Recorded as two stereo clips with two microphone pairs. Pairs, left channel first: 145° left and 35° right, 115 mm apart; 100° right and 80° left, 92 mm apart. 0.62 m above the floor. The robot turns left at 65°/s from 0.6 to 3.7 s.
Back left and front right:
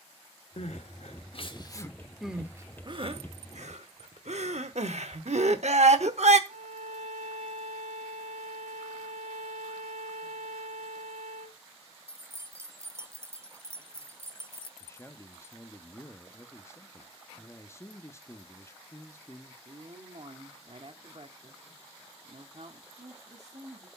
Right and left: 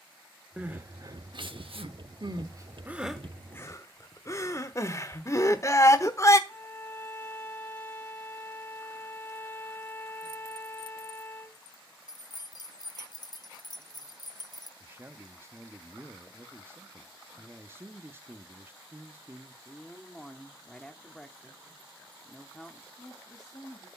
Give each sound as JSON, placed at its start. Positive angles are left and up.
{"t": 0.6, "sound": "crying", "azimuth_deg": 160, "distance_m": 0.9}
{"t": 6.5, "sound": "a violin", "azimuth_deg": -30, "distance_m": 1.1}
{"t": 12.1, "sound": "keys jangling", "azimuth_deg": -95, "distance_m": 0.5}
{"t": 14.8, "sound": "a man speaking", "azimuth_deg": 110, "distance_m": 0.8}
{"t": 19.6, "sound": "a man speaking", "azimuth_deg": -15, "distance_m": 1.1}
{"t": 23.0, "sound": "a woman speaking", "azimuth_deg": -45, "distance_m": 3.5}